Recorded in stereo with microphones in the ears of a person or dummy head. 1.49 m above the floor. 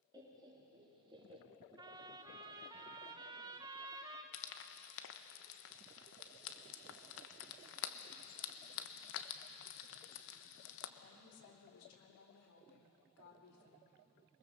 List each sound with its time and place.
0.1 s laughter: 20° right (ahead or behind), 4 m; by 1.4 s 30° right (ahead or behind), 3 m
1.8 s a trumpet: 20° right (ahead or behind), 0.8 m
4.3 s frying: 70° left (ahead or behind), 1.0 m
11.0 s a woman speaking: 80° left, 4 m